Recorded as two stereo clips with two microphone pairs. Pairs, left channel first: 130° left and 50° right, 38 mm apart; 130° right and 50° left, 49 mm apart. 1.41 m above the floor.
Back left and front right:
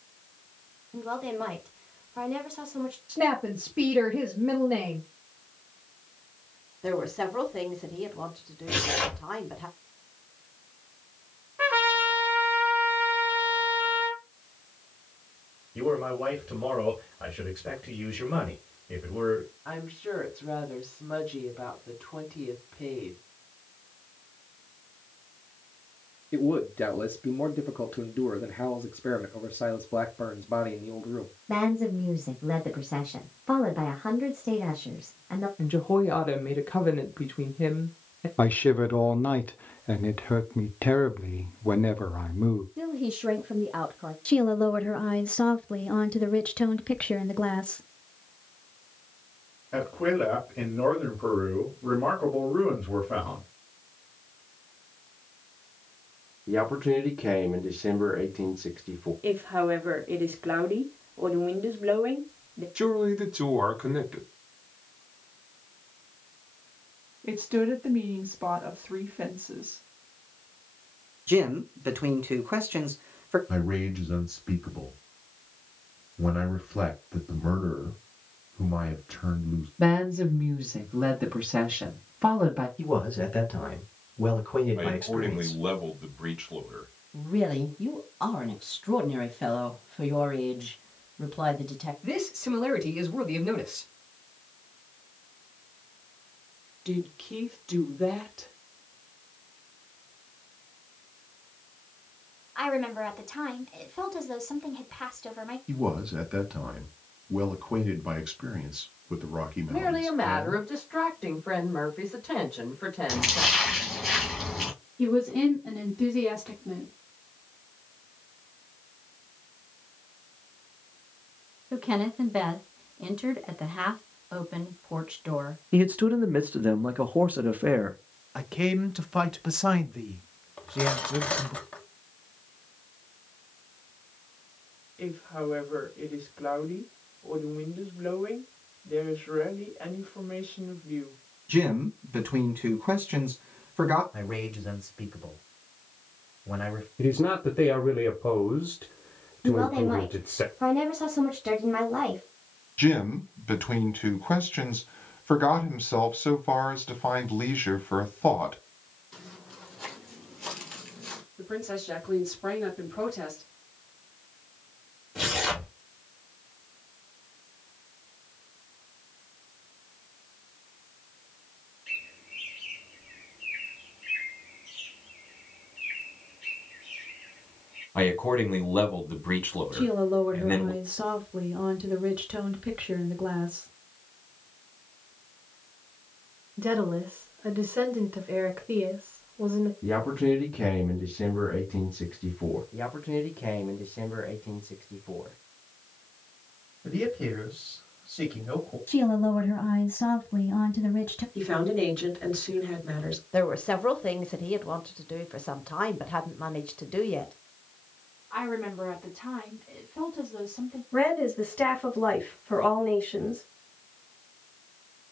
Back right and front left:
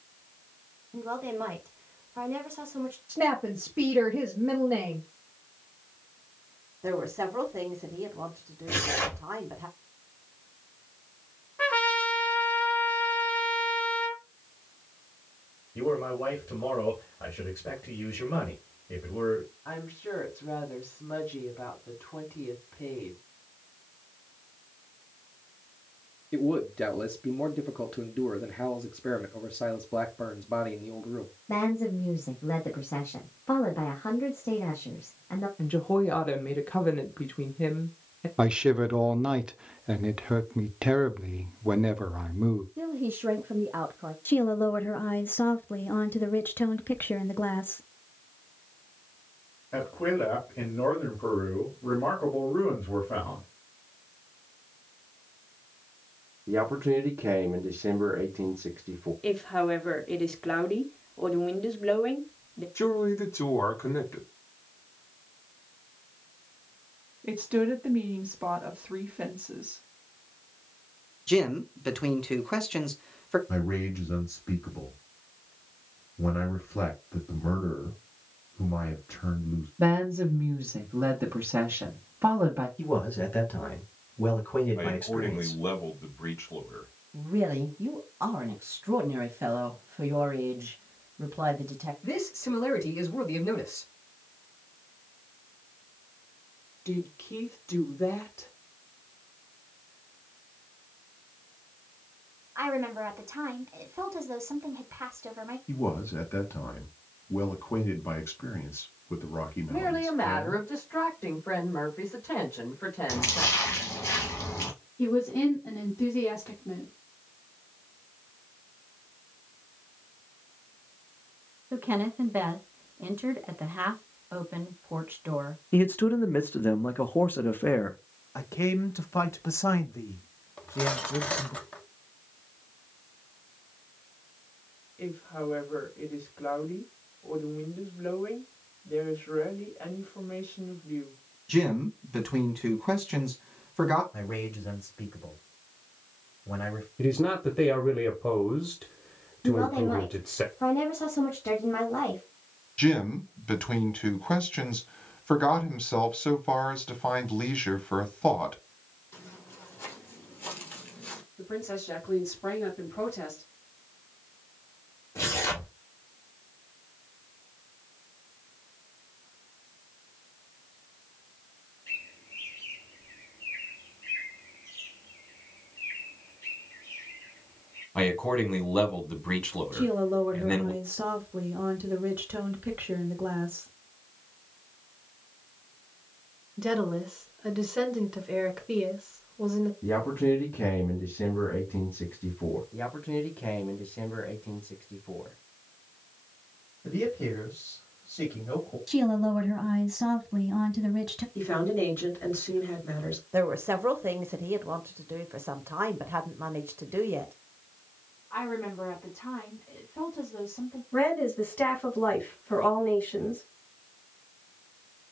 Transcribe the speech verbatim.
And well they might, for I never saw so much snap and speed or his middle name. There were several things that he had wanted to do at the time, but ha- You were my wife tomorrow, I should expect to use your money. If it were... I'm sure it's rather smudgy about the twentieth page. It would, doubtless, be more difficult to endure than Howell's experiment over Silas Blackburn's body in the old room. Bands of music led the procession, followed by a hundred state ushers, and the... And Jehoiada made a covenant between him and... I shivered all night, and it hurt me terribly whenever I moved. Still he shrank from the outcry. Sheila lowered her eyes softly onto the rich-toned picture in the glass. At Quilap in northern Peru, remarkable ruins were found. The opportunity came in December eighteen sixty-four. If, however, it is cloudy or the wind is blowing... The Surely the two are connected. It stood at the meeting spot of three fences. Jim, between two questions, for... My rage is unspeakable when I reflect that the murderer, whom I have turned loose... Bands of music led the procession, followed by... He was, at that time, well acquainted by experience. I accordingly leveled the breech loader. Really, you are an extraordinary fellow for your age, replied the detective. This similarity is worthy of notice. Did Keith do that? I remember at the time, it felt as though something had passed over my... He was, at that time, well acquainted by experience with the Rocky Mountains. Merely a matter of distracting friend Murphy's attention for ten seconds. He was in an enthusiastic mood. So Kenneth and Beth entered at the half-open porch door. He had stood in the midst of them like a horse at a fair. I came to fight beside thee, she answered. If, however, it is cloudy or the wind is blowing, there is rarely any formation of view. Jim, between two questions, forgot. My rage is unspeakable. When I ref- It is not that they are really opposed to well, improvement itself. For I never saw so much dirt in my life. Jim, between two questions, forgot himself so far as to find leisure for a thought. The Princess Jacqueline sprang up in protest. I accordingly leveled the breech loader. Sheila lowered her then... eyes softly onto the rich-toned picture in the glass. Daedalus, a descendant of Erechtheus, was in... The opportunity came in December eighteen sixty-four. The opportunity came in December eighteen sixty-four. He appears seeking no court. Sheila lowered her eyes softly onto the rich... T- he found an agent and soon had matters. There were several things that he had wanted to do for some time but hadn't managed to do yet. I remember at the time, it felt as though something... Red is the staff of life for all nations.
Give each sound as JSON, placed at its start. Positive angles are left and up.
{"t": 0.9, "sound": "a woman speaking", "azimuth_deg": 15, "distance_m": 1.4}
{"t": 3.1, "sound": "a woman speaking", "azimuth_deg": 5, "distance_m": 1.0}
{"t": 6.8, "sound": "a woman speaking", "azimuth_deg": 45, "distance_m": 1.4}
{"t": 8.7, "sound": "tearing paper", "azimuth_deg": -165, "distance_m": 2.0}
{"t": 11.6, "sound": "a trumpet", "azimuth_deg": -70, "distance_m": 0.8}
{"t": 15.8, "sound": "a man speaking", "azimuth_deg": -140, "distance_m": 2.0}
{"t": 19.6, "sound": "a woman speaking", "azimuth_deg": -165, "distance_m": 3.0}
{"t": 26.3, "sound": "a man speaking", "azimuth_deg": 165, "distance_m": 0.6}
{"t": 31.5, "sound": "a woman speaking", "azimuth_deg": -135, "distance_m": 0.9}
{"t": 35.6, "sound": "a woman speaking", "azimuth_deg": 170, "distance_m": 0.8}
{"t": 38.4, "sound": "a man speaking", "azimuth_deg": 115, "distance_m": 0.5}
{"t": 42.8, "sound": "a woman speaking", "azimuth_deg": 15, "distance_m": 0.6}
{"t": 44.2, "sound": "a woman speaking", "azimuth_deg": -170, "distance_m": 0.5}
{"t": 49.7, "sound": "a man speaking", "azimuth_deg": -165, "distance_m": 2.0}
{"t": 56.5, "sound": "a man speaking", "azimuth_deg": 35, "distance_m": 1.0}
{"t": 59.2, "sound": "a woman speaking", "azimuth_deg": -50, "distance_m": 0.9}
{"t": 62.8, "sound": "a man speaking", "azimuth_deg": -120, "distance_m": 1.0}
{"t": 67.2, "sound": "a woman speaking", "azimuth_deg": -10, "distance_m": 1.1}
{"t": 71.3, "sound": "a man speaking", "azimuth_deg": -50, "distance_m": 0.8}
{"t": 73.5, "sound": "a man speaking", "azimuth_deg": -130, "distance_m": 2.0}
{"t": 79.8, "sound": "a woman speaking", "azimuth_deg": 15, "distance_m": 1.2}
{"t": 82.8, "sound": "a man speaking", "azimuth_deg": 180, "distance_m": 1.5}
{"t": 84.8, "sound": "a man speaking", "azimuth_deg": -125, "distance_m": 1.4}
{"t": 87.1, "sound": "a woman speaking", "azimuth_deg": 60, "distance_m": 1.1}
{"t": 92.0, "sound": "a man speaking", "azimuth_deg": -135, "distance_m": 2.0}
{"t": 96.8, "sound": "a woman speaking", "azimuth_deg": -135, "distance_m": 1.6}
{"t": 102.5, "sound": "a woman speaking", "azimuth_deg": 50, "distance_m": 1.3}
{"t": 105.7, "sound": "a man speaking", "azimuth_deg": -120, "distance_m": 0.9}
{"t": 109.7, "sound": "a woman speaking", "azimuth_deg": -155, "distance_m": 3.0}
{"t": 113.1, "sound": "a splash", "azimuth_deg": -140, "distance_m": 2.5}
{"t": 115.0, "sound": "a woman speaking", "azimuth_deg": -135, "distance_m": 1.4}
{"t": 121.7, "sound": "a woman speaking", "azimuth_deg": 15, "distance_m": 1.0}
{"t": 125.7, "sound": "a man speaking", "azimuth_deg": -85, "distance_m": 0.6}
{"t": 128.3, "sound": "a man speaking", "azimuth_deg": -125, "distance_m": 0.6}
{"t": 130.6, "sound": "cutlery clinking", "azimuth_deg": 175, "distance_m": 0.7}
{"t": 135.0, "sound": "a woman speaking", "azimuth_deg": -170, "distance_m": 2.5}
{"t": 141.5, "sound": "a man speaking", "azimuth_deg": -35, "distance_m": 1.3}
{"t": 144.1, "sound": "a man speaking", "azimuth_deg": -155, "distance_m": 2.5}
{"t": 147.0, "sound": "a man speaking", "azimuth_deg": 155, "distance_m": 0.9}
{"t": 149.4, "sound": "a woman speaking", "azimuth_deg": -130, "distance_m": 1.8}
{"t": 152.8, "sound": "a man speaking", "azimuth_deg": 165, "distance_m": 1.1}
{"t": 159.1, "sound": "footsteps", "azimuth_deg": -150, "distance_m": 3.5}
{"t": 161.4, "sound": "a woman speaking", "azimuth_deg": -145, "distance_m": 3.0}
{"t": 165.2, "sound": "tearing paper", "azimuth_deg": -140, "distance_m": 1.8}
{"t": 171.9, "sound": "a bird", "azimuth_deg": -140, "distance_m": 1.7}
{"t": 177.9, "sound": "a man speaking", "azimuth_deg": 165, "distance_m": 1.3}
{"t": 179.7, "sound": "a woman speaking", "azimuth_deg": 10, "distance_m": 1.4}
{"t": 186.6, "sound": "a woman speaking", "azimuth_deg": -25, "distance_m": 1.2}
{"t": 189.8, "sound": "a man speaking", "azimuth_deg": -175, "distance_m": 2.0}
{"t": 192.7, "sound": "a man speaking", "azimuth_deg": 175, "distance_m": 1.4}
{"t": 196.8, "sound": "a man speaking", "azimuth_deg": -145, "distance_m": 2.5}
{"t": 198.9, "sound": "a woman speaking", "azimuth_deg": 140, "distance_m": 0.9}
{"t": 201.3, "sound": "a woman speaking", "azimuth_deg": -165, "distance_m": 3.5}
{"t": 203.3, "sound": "a woman speaking", "azimuth_deg": 75, "distance_m": 0.8}
{"t": 208.3, "sound": "a woman speaking", "azimuth_deg": -170, "distance_m": 2.0}
{"t": 210.9, "sound": "a woman speaking", "azimuth_deg": -175, "distance_m": 2.0}